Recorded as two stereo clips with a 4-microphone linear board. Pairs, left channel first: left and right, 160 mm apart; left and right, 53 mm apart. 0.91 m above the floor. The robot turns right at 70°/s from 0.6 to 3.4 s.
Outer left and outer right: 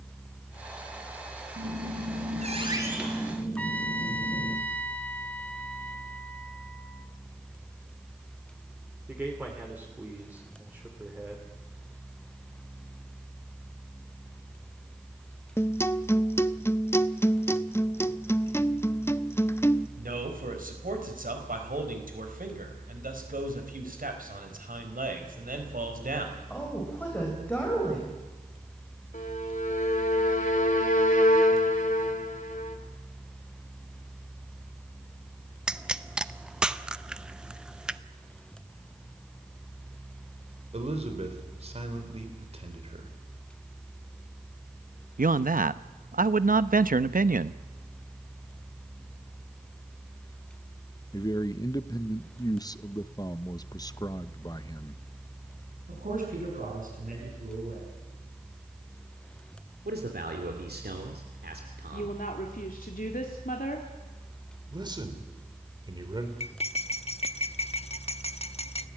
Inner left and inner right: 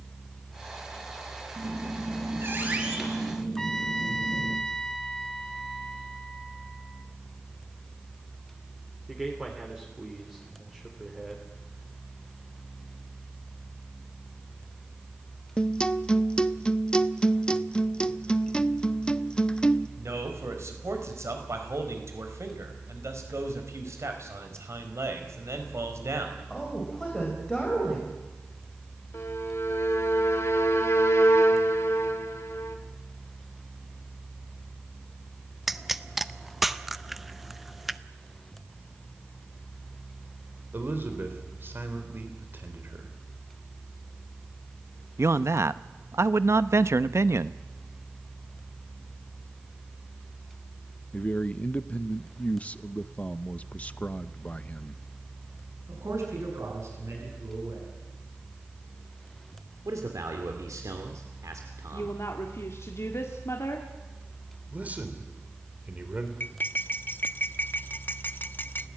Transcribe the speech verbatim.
He gave my hand a squeeze and shook her head. No, for it supports itself by holding to her finger, and thus goes a few steps on its hind legs, and then falls down. Oh, what a darling! Elizabeth silently attended her. Beyond that, I would not venture an opinion. A very independent use of the thumb was prescribed by him. Of course Peter promised, and then he flew away. What is the value of these stones? Asked Tom. You will not refuse to do this, Mother? Listen, and he read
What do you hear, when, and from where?
1.6 s a squeak: 105° right, 4 m; by 4.6 s 20° left, 4 m
3.6 s a trumpet: 10° left (ahead or behind), 1.3 m
9.1 s a man speaking: 10° right (ahead or behind), 3 m
15.6 s a guitar: 15° left (ahead or behind), 0.6 m
20.0 s a man speaking: 60° right (ahead or behind), 4.5 m
26.5 s a woman speaking: 10° left (ahead or behind), 4.5 m
29.1 s a violin: 55° left (ahead or behind), 2 m
35.7 s a pop: 5° right (ahead or behind), 0.6 m
40.7 s a man speaking: 40° right (ahead or behind), 4 m
45.2 s a man speaking: 60° right (ahead or behind), 0.8 m
51.1 s a man speaking: 25° left (ahead or behind), 0.8 m
55.9 s a man speaking: 60° right (ahead or behind), 7.5 m
59.9 s a man speaking: 80° right, 2.5 m
61.9 s a woman speaking: 60° left (ahead or behind), 2 m
64.7 s a man speaking: 25° right (ahead or behind), 3 m
66.4 s cutlery clinking: 40° left (ahead or behind), 0.7 m